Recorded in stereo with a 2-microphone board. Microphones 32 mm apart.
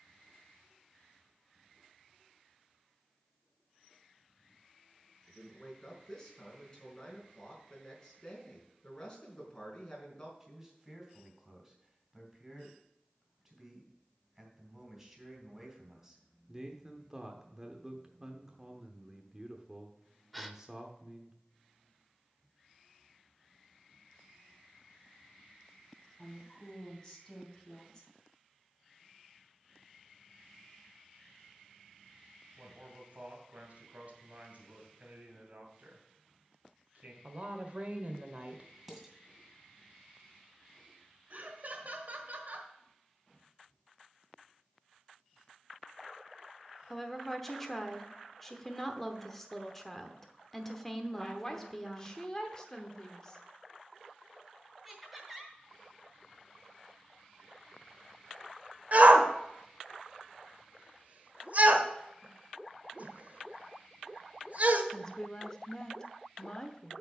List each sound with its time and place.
5.3 s a man speaking: 25° left (ahead or behind), 4 m
10.4 s a man speaking: 10° right (ahead or behind), 3 m
16.5 s a man speaking: 15° right (ahead or behind), 0.8 m
20.3 s a gasp: centre (ahead or behind), 0.8 m
26.2 s a woman speaking: 20° left (ahead or behind), 3 m
32.6 s a man speaking: 50° right (ahead or behind), 2.5 m
37.2 s a woman speaking: 45° right (ahead or behind), 1.2 m
38.9 s dishes clattering: 5° right (ahead or behind), 2 m
41.3 s laughter: 60° right (ahead or behind), 1.5 m
46.9 s a woman speaking: 5° left (ahead or behind), 1.0 m
51.1 s a woman speaking: 20° left (ahead or behind), 1.0 m
54.9 s laughter: centre (ahead or behind), 3 m
58.9 s a shout: 55° right (ahead or behind), 1.2 m
64.9 s a woman speaking: 20° left (ahead or behind), 0.8 m